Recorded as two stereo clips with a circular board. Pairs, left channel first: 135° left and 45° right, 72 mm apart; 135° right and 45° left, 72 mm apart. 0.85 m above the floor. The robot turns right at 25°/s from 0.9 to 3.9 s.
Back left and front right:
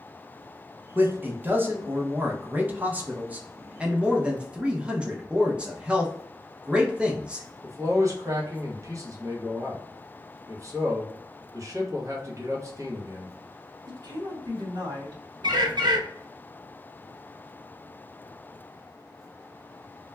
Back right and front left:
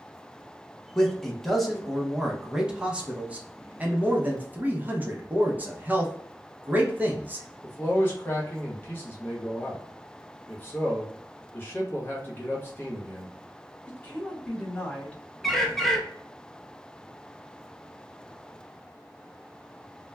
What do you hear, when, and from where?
0.9 s a man speaking: 65° right, 0.6 m; by 7.5 s 10° left, 0.6 m
7.6 s a man speaking: 80° right, 1.0 m
13.9 s a woman speaking: 65° right, 1.1 m
15.4 s a bird: 50° right, 0.5 m